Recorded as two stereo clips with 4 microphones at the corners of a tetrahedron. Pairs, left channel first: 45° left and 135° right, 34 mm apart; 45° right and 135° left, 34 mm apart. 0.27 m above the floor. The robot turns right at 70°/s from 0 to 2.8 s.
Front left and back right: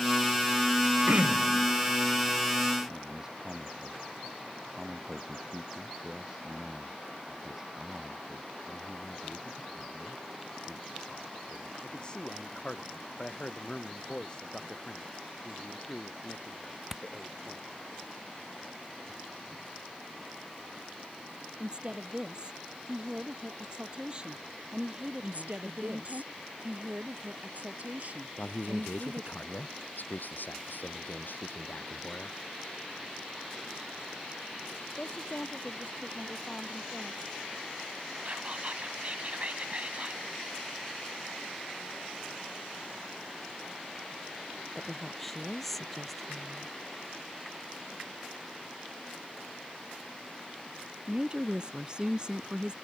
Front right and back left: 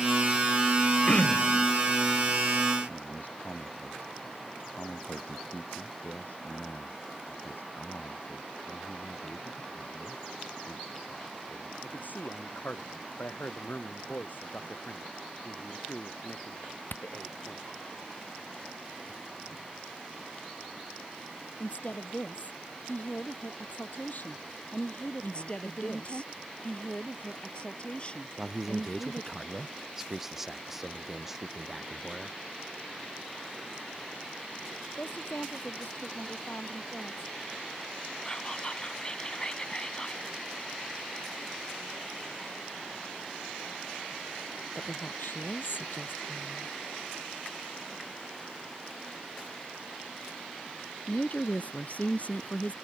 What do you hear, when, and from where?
1.1 s throat clearing: 105° right; by 1.7 s 60° right
2.9 s a man speaking: 60° right
8.7 s a man speaking: 25° right
11.8 s a man speaking: 15° right
16.9 s hammering: 55° right
21.6 s a woman speaking: 75° right
25.2 s a woman speaking: 100° right
28.4 s a man speaking: 55° left
35.0 s a woman speaking: 10° right
38.2 s whispering: 105° right
44.8 s a woman speaking: 40° right
51.1 s a woman speaking: 75° right